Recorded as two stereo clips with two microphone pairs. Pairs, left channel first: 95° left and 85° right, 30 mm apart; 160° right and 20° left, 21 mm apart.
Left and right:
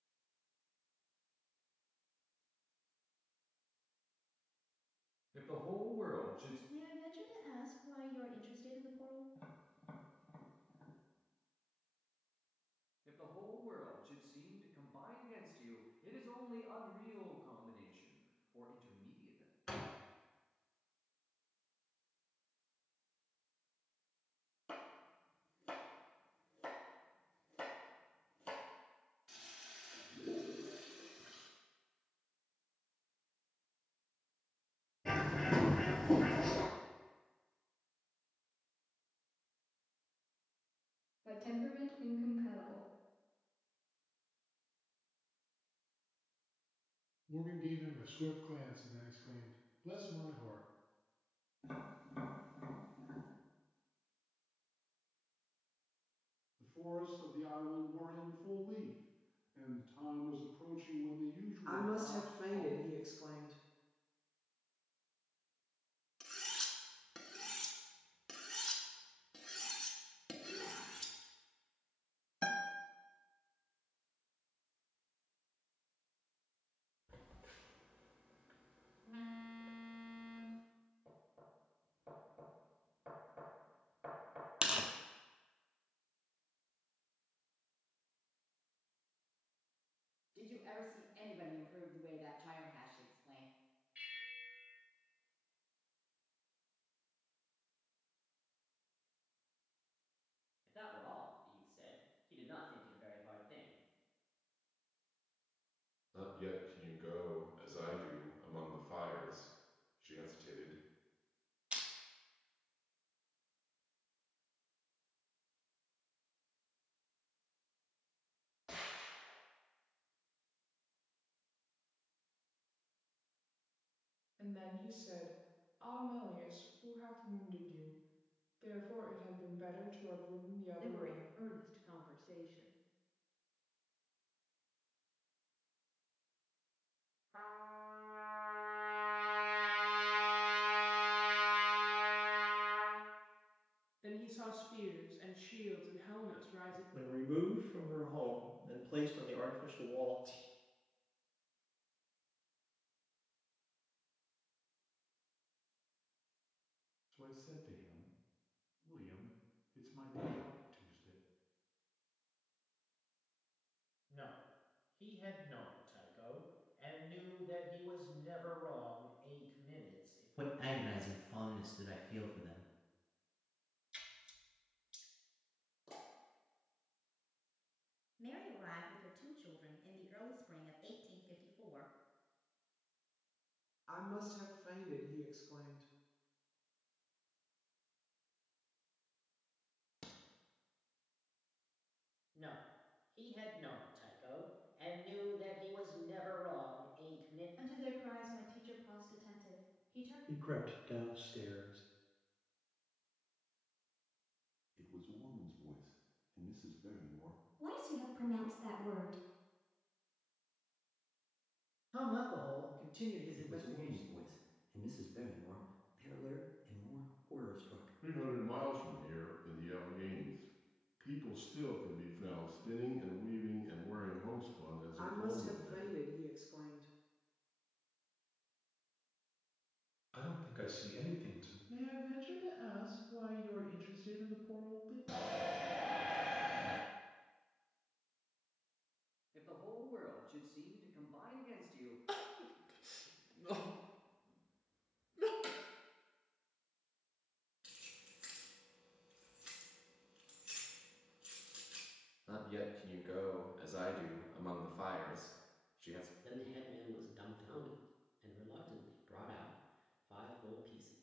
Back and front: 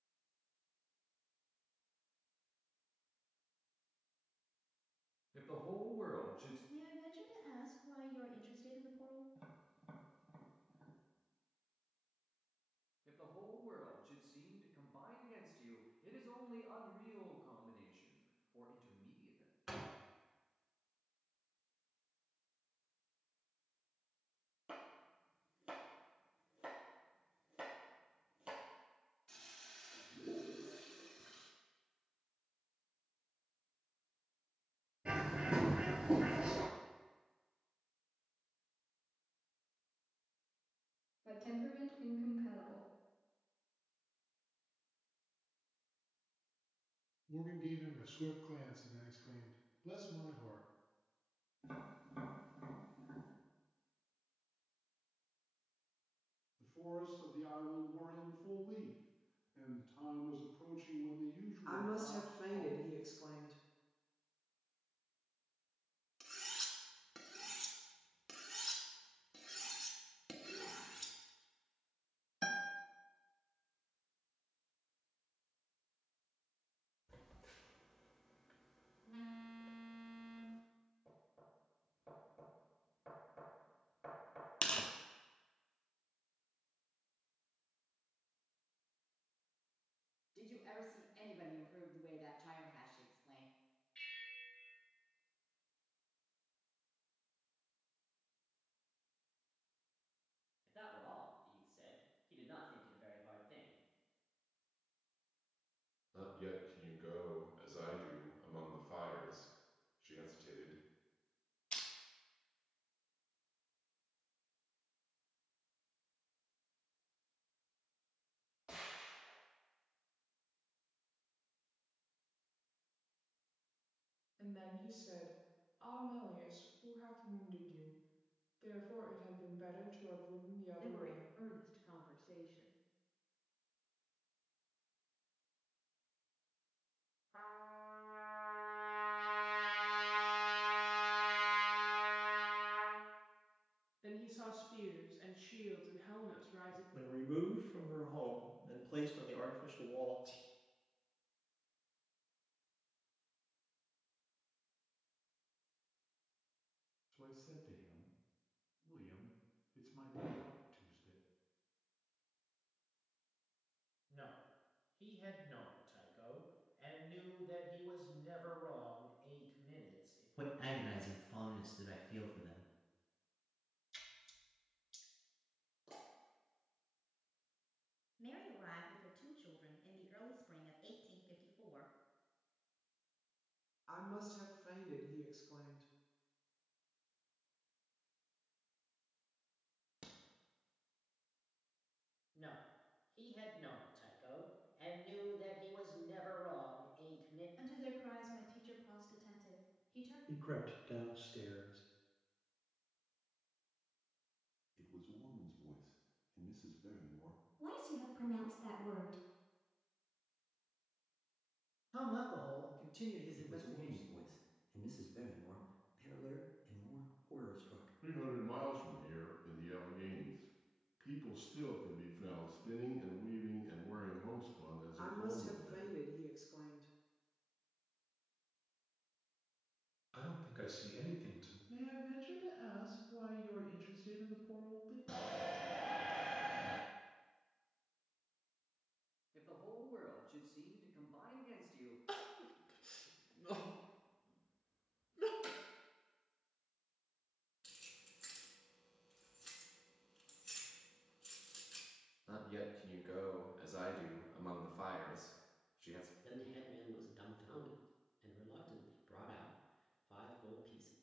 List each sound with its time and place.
5.3 s a man speaking: 130° right, 1.9 m
6.7 s a woman speaking: 155° left, 1.1 m
9.3 s tapping: 55° left, 1.1 m
13.1 s a man speaking: 10° right, 1.4 m
19.7 s a door slam: 60° left, 0.9 m
24.7 s chopping: 50° left, 1.9 m
29.3 s a toilet flushing: 160° right, 1.1 m
35.0 s a bird: 20° left, 0.5 m
41.2 s a woman speaking: 10° right, 2 m
47.3 s a man speaking: 95° right, 1.7 m
51.6 s tapping: 5° left, 1.8 m
56.6 s a man speaking: 100° right, 1.7 m
61.6 s a woman speaking: 105° right, 1.1 m
66.2 s cutlery clinking: 130° left, 0.6 m
72.4 s a guitar: 145° left, 0.7 m
77.1 s a phone buzzing: 80° right, 1.4 m
81.0 s knocking: 60° right, 1.6 m
84.6 s tearing paper: 145° right, 0.6 m
90.3 s a woman speaking: 95° right, 1.8 m
94.0 s a bell: 105° right, 1.3 m
100.7 s a man speaking: 25° left, 1.9 m
106.1 s a man speaking: 5° left, 1.9 m
111.7 s crushing: 135° right, 0.7 m
118.7 s a gunshot: 5° right, 1.6 m
124.4 s a woman speaking: 35° right, 1.9 m
130.8 s a woman speaking: 160° right, 1.1 m
137.3 s a trumpet: 75° right, 0.9 m
144.0 s a woman speaking: 60° left, 1.8 m
146.9 s a man speaking: 55° right, 1.2 m
150.2 s whispering: 55° left, 2.0 m
157.1 s a man speaking: 175° right, 1.1 m
160.1 s a thud: 15° left, 1.0 m
164.1 s a man speaking: 60° left, 1.2 m
170.4 s a man speaking: 165° right, 1.5 m
173.9 s a splash: 45° right, 0.6 m
175.9 s a pop: 10° right, 2 m
178.2 s a woman speaking: 175° left, 1.3 m
183.9 s a woman speaking: 130° left, 1.1 m
190.0 s a crack: 30° left, 0.8 m
192.3 s a man speaking: 125° right, 1.3 m
197.6 s a woman speaking: 90° right, 1.8 m
200.3 s a man speaking: 75° right, 1.4 m
204.8 s a man speaking: 55° right, 1.3 m
207.6 s a woman speaking: 165° right, 1.5 m
211.9 s a man speaking: 70° right, 1.4 m
213.4 s a man speaking: 125° right, 1.3 m
218.0 s a man speaking: 50° left, 1.6 m
225.0 s a woman speaking: 70° right, 1.4 m
230.1 s a man speaking: 60° left, 1.2 m
231.7 s a woman speaking: 25° right, 1.2 m
235.1 s a shout: 175° right, 1.5 m
239.3 s a man speaking: 15° right, 1.8 m
242.1 s crying: 175° left, 0.6 m
245.4 s hammering: 10° left, 1.4 m
247.6 s keys jangling: 80° right, 0.9 m
252.3 s a man speaking: 30° left, 1.3 m
256.2 s a man speaking: 120° right, 1.3 m